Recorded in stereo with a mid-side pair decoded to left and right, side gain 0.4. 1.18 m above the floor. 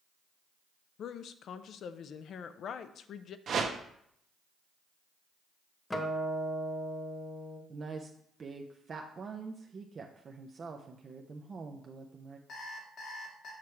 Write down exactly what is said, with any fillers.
Bruce, conscious of his inherent rights, rejects. The nice big fat ones he kept for himself and carried them home to let them write.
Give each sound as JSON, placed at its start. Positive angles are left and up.
{"t": 1.0, "sound": "a woman speaking", "azimuth_deg": 65, "distance_m": 0.5}
{"t": 3.5, "sound": "a whoosh", "azimuth_deg": -60, "distance_m": 0.9}
{"t": 5.9, "sound": "a guitar", "azimuth_deg": 20, "distance_m": 1.2}
{"t": 7.7, "sound": "a woman speaking", "azimuth_deg": -45, "distance_m": 0.7}
{"t": 12.5, "sound": "an alarm clock", "azimuth_deg": 70, "distance_m": 1.6}